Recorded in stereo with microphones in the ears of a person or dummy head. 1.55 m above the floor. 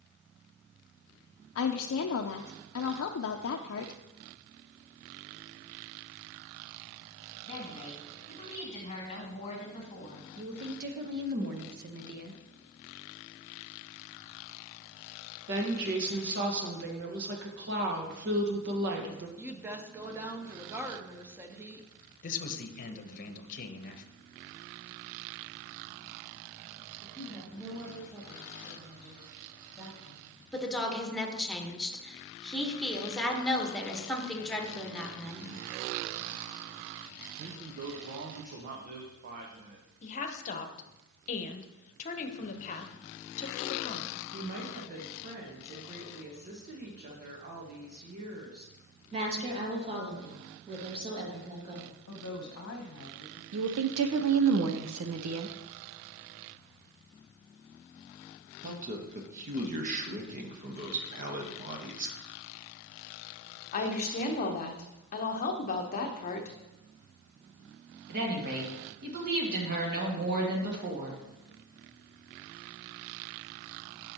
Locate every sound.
1.6 s a woman speaking: 75° left (ahead or behind), 0.5 m
7.4 s a woman speaking: 30° left (ahead or behind), 2 m
10.4 s a woman speaking: 50° right (ahead or behind), 1.1 m
15.5 s a woman speaking: 55° right (ahead or behind), 1.5 m
19.4 s a woman speaking: 10° right (ahead or behind), 0.8 m
22.2 s a man speaking: 45° left (ahead or behind), 0.9 m
27.0 s a woman speaking: 5° right (ahead or behind), 1.9 m
30.5 s a woman speaking: 5° left (ahead or behind), 1.2 m
37.4 s a man speaking: 55° right (ahead or behind), 0.9 m
40.0 s a woman speaking: 45° left (ahead or behind), 0.8 m
44.3 s a woman speaking: 50° right (ahead or behind), 1.6 m
49.1 s a woman speaking: 30° right (ahead or behind), 1.9 m
52.1 s a woman speaking: 60° left (ahead or behind), 1.1 m
53.5 s a woman speaking: 85° right, 0.7 m
58.6 s a man speaking: 40° right (ahead or behind), 1.1 m
63.7 s a woman speaking: 45° left (ahead or behind), 0.9 m
68.1 s a woman speaking: 50° right (ahead or behind), 1.9 m